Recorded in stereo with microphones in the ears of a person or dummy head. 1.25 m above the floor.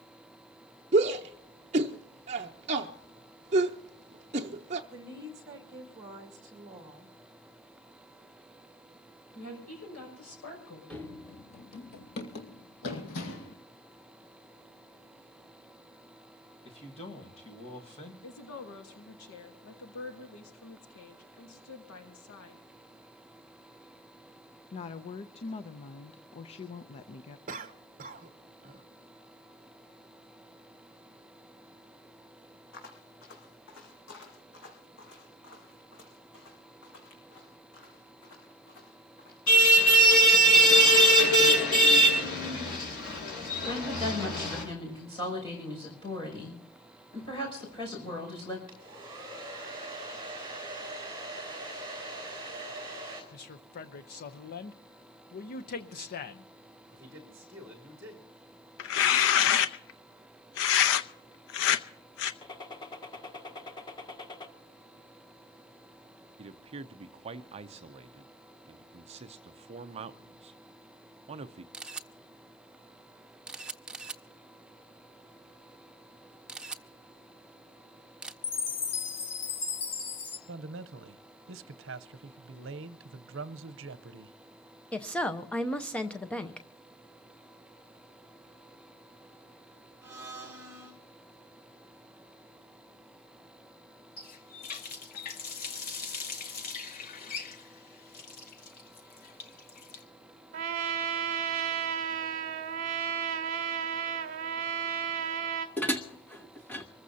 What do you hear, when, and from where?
0.9 s a shout: 35° right (ahead or behind), 0.7 m
4.9 s a woman speaking: 25° right (ahead or behind), 2 m
9.3 s a woman speaking: 75° left (ahead or behind), 7 m
10.9 s running footsteps: centre (ahead or behind), 1.2 m; by 13.6 s 75° left (ahead or behind), 4 m
16.6 s a man speaking: 30° left (ahead or behind), 2.0 m
18.2 s a woman speaking: 75° left (ahead or behind), 1.4 m
24.7 s a woman speaking: 30° left (ahead or behind), 0.5 m
27.5 s a cough: 45° right (ahead or behind), 0.9 m
32.7 s footsteps: 70° left (ahead or behind), 4.5 m; by 39.4 s 60° left (ahead or behind), 6.5 m
39.5 s a car horn: 80° left, 6.5 m
43.6 s a woman speaking: 25° left (ahead or behind), 6.5 m
48.7 s a hair dryer: 25° right (ahead or behind), 4 m
53.3 s a man speaking: 50° left (ahead or behind), 0.8 m
56.9 s a man speaking: 15° right (ahead or behind), 3 m
58.8 s tearing paper: 70° left (ahead or behind), 0.7 m
62.4 s a gunshot: 25° left (ahead or behind), 1.1 m
66.4 s a man speaking: 35° right (ahead or behind), 0.5 m
71.7 s a camera shutter: 10° right (ahead or behind), 0.6 m
78.4 s a chime: 25° left (ahead or behind), 0.5 m
80.5 s a man speaking: 75° right (ahead or behind), 0.7 m
84.9 s a woman speaking: 5° left (ahead or behind), 0.7 m
90.0 s a blender: 15° right (ahead or behind), 2 m
94.2 s a running tap: 45° left (ahead or behind), 0.7 m
100.5 s a trumpet: 50° right (ahead or behind), 0.9 m
105.8 s dishes clattering: 5° left (ahead or behind), 1.0 m